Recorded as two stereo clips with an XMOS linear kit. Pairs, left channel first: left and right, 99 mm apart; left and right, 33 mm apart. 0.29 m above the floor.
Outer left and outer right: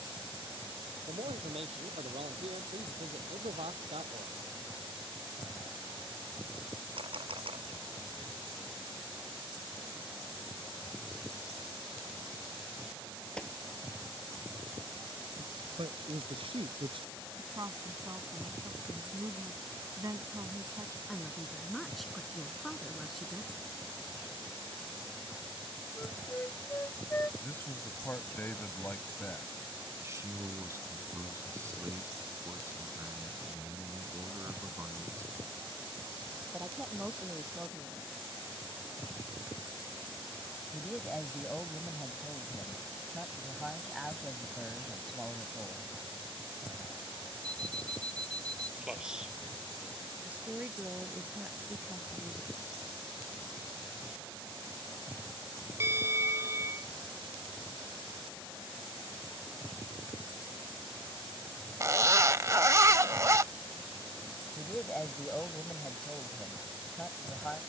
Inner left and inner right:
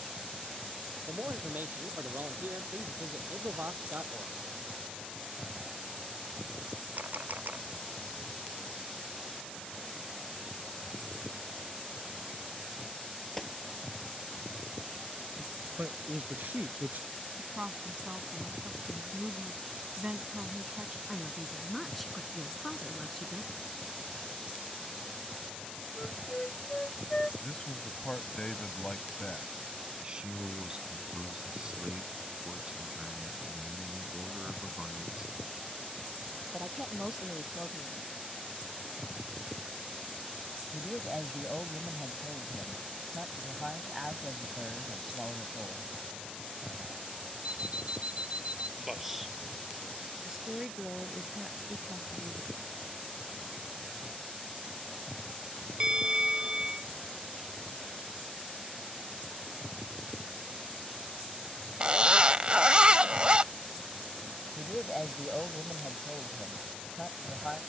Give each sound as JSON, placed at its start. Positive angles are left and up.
{"t": 1.1, "sound": "a man speaking", "side_deg": -80}
{"t": 7.0, "sound": "a camera shutter", "side_deg": -65}
{"t": 13.4, "sound": "a gunshot", "side_deg": 10}
{"t": 15.4, "sound": "a man speaking", "side_deg": -65}
{"t": 17.4, "sound": "a woman speaking", "side_deg": -35}
{"t": 21.1, "sound": "a woman speaking", "side_deg": 5}
{"t": 25.9, "sound": "a flute", "side_deg": 25}
{"t": 27.4, "sound": "a man speaking", "side_deg": 20}
{"t": 30.0, "sound": "a man speaking", "side_deg": -30}
{"t": 36.5, "sound": "a woman speaking", "side_deg": -10}
{"t": 40.7, "sound": "a man speaking", "side_deg": 5}
{"t": 47.4, "sound": "an alarm clock", "side_deg": -45}
{"t": 48.8, "sound": "a man speaking", "side_deg": -5}
{"t": 50.2, "sound": "a woman speaking", "side_deg": -15}
{"t": 55.8, "sound": "a bell", "side_deg": -25}
{"t": 61.8, "sound": "a zipper", "side_deg": -30}
{"t": 64.6, "sound": "a man speaking", "side_deg": 10}